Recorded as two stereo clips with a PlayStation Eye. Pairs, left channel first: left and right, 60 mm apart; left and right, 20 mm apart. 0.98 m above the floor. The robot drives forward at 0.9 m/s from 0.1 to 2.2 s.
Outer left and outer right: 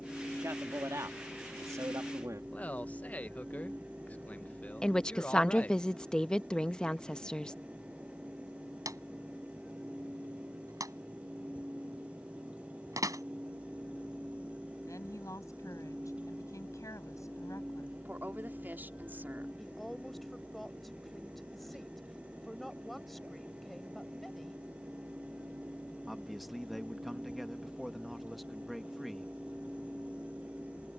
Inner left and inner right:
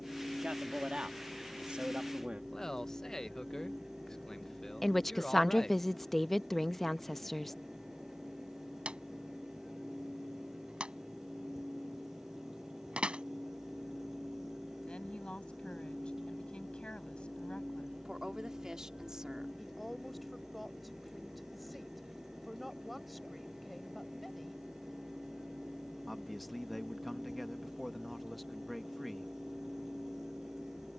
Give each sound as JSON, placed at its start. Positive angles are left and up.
{"t": 0.4, "sound": "a man speaking", "side_deg": -55}
{"t": 2.5, "sound": "a man speaking", "side_deg": 25}
{"t": 4.8, "sound": "a woman speaking", "side_deg": 15}
{"t": 8.8, "sound": "a drawer", "side_deg": -85}
{"t": 14.9, "sound": "a woman speaking", "side_deg": 70}
{"t": 18.1, "sound": "a woman speaking", "side_deg": -35}
{"t": 19.6, "sound": "a woman speaking", "side_deg": 0}
{"t": 26.1, "sound": "a man speaking", "side_deg": 0}